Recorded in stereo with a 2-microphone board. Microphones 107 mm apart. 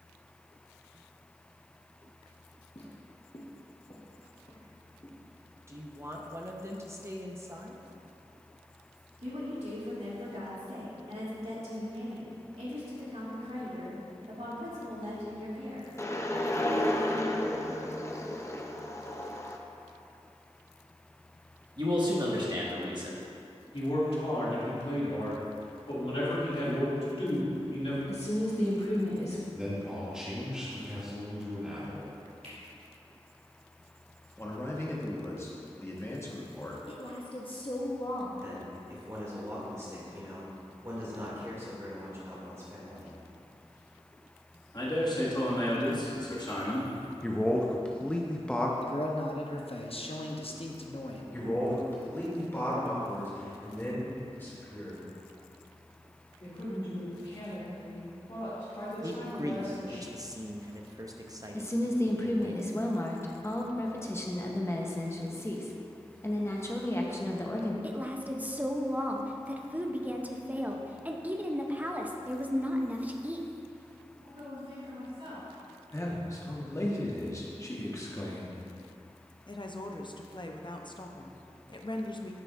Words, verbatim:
Do you want one of them to stay inside? Do what you do for them for God's sake, and as a debt to Him, interest to become a creditor upon principle left in your care. You will soon understand the reason. He worked hard and he played hard, but whatever he had work to do, he never... As soon as the improvement is... Then Paul changed the castle into an apple. On arriving at the woods, the advance report... It lasted so long. And if one is a walking stick, you know, one does not care so very much about one's family. I dare say Ptolemy did, Sir Simon. He rolled completely bottom... Broad in the middle of her face, showing distinct annoyance. He rolled completely bottom upwards, and then disappeared. They couldn't do the cannon, but by the time it seemed at first exciting. As soon as the improvement is well marked, all repetition of the medicine should cease, and the natural reaction of the organ. It lasted so long that food began to fail, and even in the palace there was not enough to eat. Heavens, how late it is, she exclaimed. It has orders to play without stopping. It renders me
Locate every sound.
2.8 s footsteps: 65° left (ahead or behind), 1.7 m; by 5.2 s 40° left (ahead or behind), 2 m
5.7 s a woman speaking: 25° right (ahead or behind), 0.7 m
9.2 s a woman speaking: 70° right (ahead or behind), 2.5 m
16.0 s a whoosh: 25° left (ahead or behind), 0.5 m
21.8 s a man speaking: 45° right (ahead or behind), 1.4 m
23.7 s a man speaking: 55° left (ahead or behind), 2 m
28.1 s a woman speaking: 70° left (ahead or behind), 1.7 m
29.5 s a man speaking: 5° right (ahead or behind), 1.9 m
32.4 s a finger snap: 75° right (ahead or behind), 2 m
34.4 s a man speaking: 25° left (ahead or behind), 1.1 m
36.9 s a woman speaking: 55° left (ahead or behind), 0.9 m
38.4 s a man speaking: 25° right (ahead or behind), 2.5 m
44.7 s a man speaking: 40° left (ahead or behind), 1.6 m
47.2 s a man speaking: 10° left (ahead or behind), 0.5 m
48.8 s a man speaking: 60° left (ahead or behind), 0.7 m
51.3 s a man speaking: 20° left (ahead or behind), 2.5 m
56.4 s a woman speaking: 50° left (ahead or behind), 2.5 m
59.0 s a man speaking: 35° right (ahead or behind), 0.7 m
61.5 s a woman speaking: 25° left (ahead or behind), 0.7 m
67.8 s a woman speaking: 15° right (ahead or behind), 0.5 m
74.2 s a woman speaking: 65° right (ahead or behind), 2.5 m
75.9 s a man speaking: 30° left (ahead or behind), 1.2 m
79.5 s a woman speaking: 45° left (ahead or behind), 0.6 m